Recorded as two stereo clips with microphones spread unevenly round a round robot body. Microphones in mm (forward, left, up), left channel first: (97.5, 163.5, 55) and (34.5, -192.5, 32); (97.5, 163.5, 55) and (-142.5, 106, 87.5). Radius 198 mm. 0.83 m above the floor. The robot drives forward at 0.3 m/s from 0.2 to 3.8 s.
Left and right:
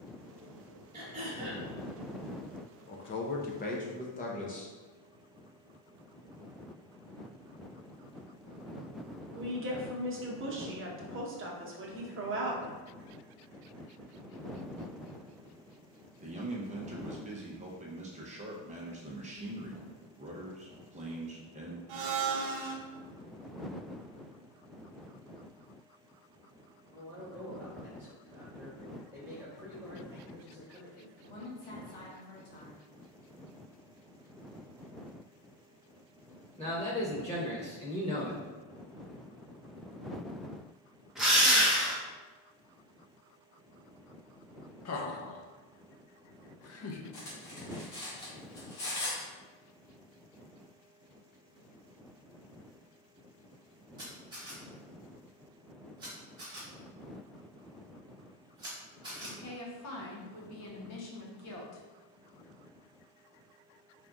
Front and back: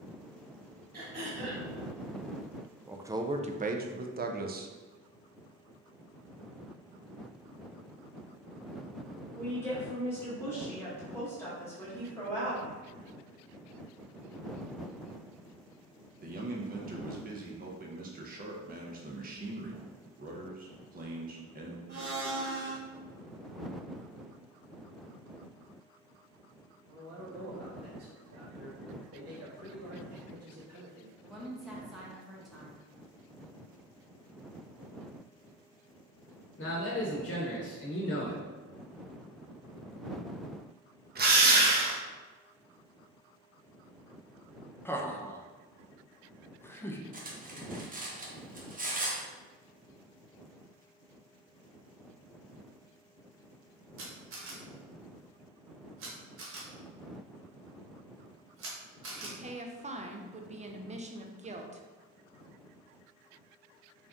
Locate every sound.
0.9 s throat clearing: 165° right, 0.8 m; by 1.7 s 170° right, 0.9 m
2.9 s a man speaking: 95° left, 0.5 m; by 4.7 s 145° left, 0.6 m
9.3 s a woman speaking: 60° right, 0.9 m
16.2 s a man speaking: 140° right, 0.6 m
21.9 s a blender: 115° right, 0.6 m
26.9 s a man speaking: straight behind, 1.6 m
31.2 s a woman speaking: 100° left, 1.4 m
36.6 s a man speaking: 5° left, 0.9 m
41.1 s a drill: straight behind, 0.8 m
44.9 s laughter: 75° left, 0.6 m
47.1 s cutlery clinking: 135° left, 1.0 m
54.0 s a camera shutter: straight behind, 0.9 m
59.2 s a woman speaking: 125° left, 0.7 m